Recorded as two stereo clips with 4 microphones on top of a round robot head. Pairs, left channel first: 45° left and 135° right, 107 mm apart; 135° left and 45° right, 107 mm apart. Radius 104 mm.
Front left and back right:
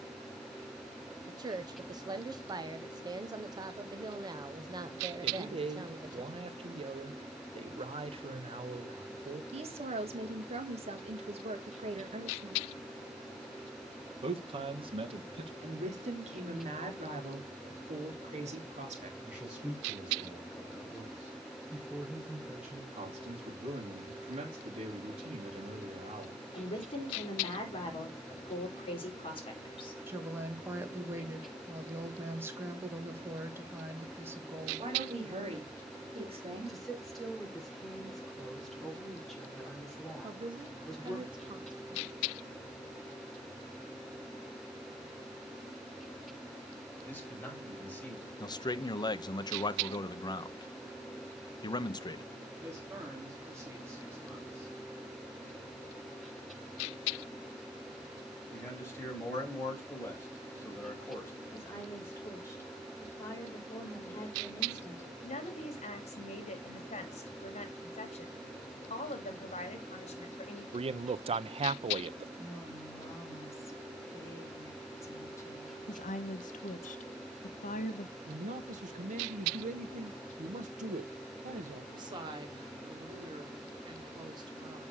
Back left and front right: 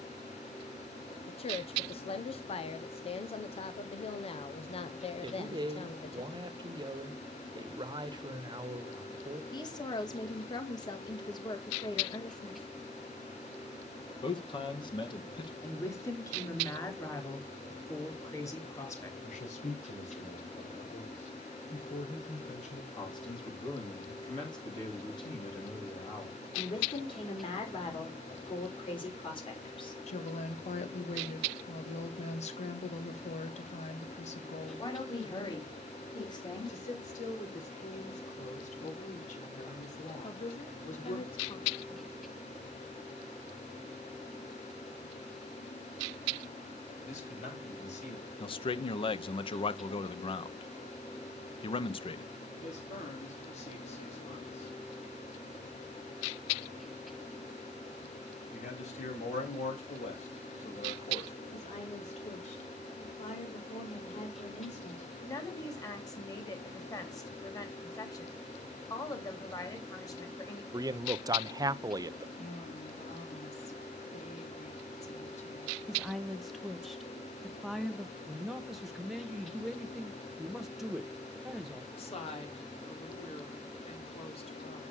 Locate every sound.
1.3 s a woman speaking: 170° left, 0.9 m
5.2 s a man speaking: 95° right, 1.5 m
9.5 s a woman speaking: 170° right, 2 m
14.2 s a man speaking: straight behind, 2 m
15.6 s a woman speaking: 160° right, 4 m
19.2 s a man speaking: 140° left, 4.5 m
22.9 s a man speaking: 175° right, 3 m
26.5 s a woman speaking: 90° left, 5 m
30.1 s a woman speaking: 155° left, 2.5 m
34.8 s a woman speaking: 170° right, 3.5 m
36.7 s a woman speaking: 135° left, 5 m
40.2 s a woman speaking: 175° left, 3 m
47.0 s a man speaking: 120° left, 7 m
48.4 s a man speaking: 95° left, 0.9 m
52.6 s a woman speaking: 155° left, 3 m
58.5 s a man speaking: 115° left, 6 m
61.5 s a woman speaking: 115° left, 3.5 m
65.2 s a woman speaking: 75° left, 3 m
70.7 s a man speaking: 100° right, 0.6 m
72.4 s a woman speaking: 110° left, 3.5 m
75.9 s a woman speaking: 45° left, 1.5 m
78.3 s a man speaking: 130° right, 1.1 m
81.9 s a woman speaking: 170° left, 3.5 m